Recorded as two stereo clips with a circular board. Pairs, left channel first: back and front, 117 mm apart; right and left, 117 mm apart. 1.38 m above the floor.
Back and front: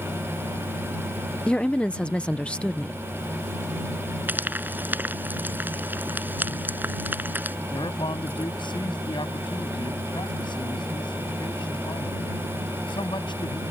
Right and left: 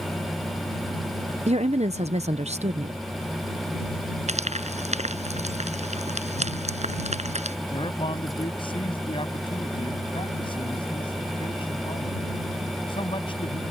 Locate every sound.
1.5 s a woman speaking: 100° left
4.3 s frying: 75° left
7.7 s a man speaking: 135° right